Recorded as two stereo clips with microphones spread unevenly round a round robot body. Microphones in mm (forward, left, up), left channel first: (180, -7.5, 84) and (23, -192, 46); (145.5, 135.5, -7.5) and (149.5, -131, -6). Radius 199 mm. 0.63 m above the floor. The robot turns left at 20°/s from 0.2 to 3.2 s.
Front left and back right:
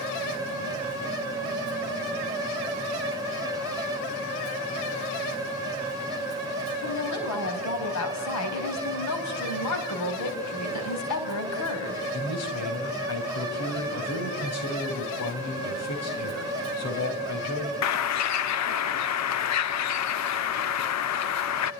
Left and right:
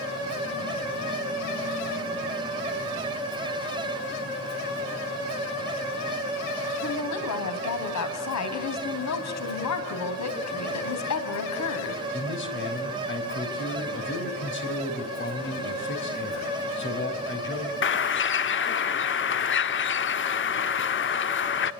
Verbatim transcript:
When the Limbo had gathered outside, it was the most remarkable victory that has ever occurred. In this manner, I procured a very considerable quantity of fixed air, so that I joined...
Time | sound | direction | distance
6.8 | a woman speaking | 80° left | 4.5 m
12.1 | a man speaking | 45° left | 5.5 m
17.8 | a bird | 40° left | 0.8 m